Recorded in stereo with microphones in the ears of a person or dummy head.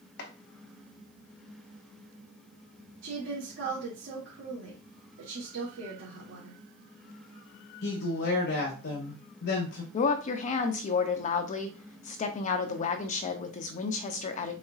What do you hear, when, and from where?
0.2 s chopping: 50° left (ahead or behind), 0.6 m
3.0 s a woman speaking: 80° right, 1.1 m
7.8 s a woman speaking: 60° left (ahead or behind), 1.2 m
9.9 s a woman speaking: 35° left (ahead or behind), 0.5 m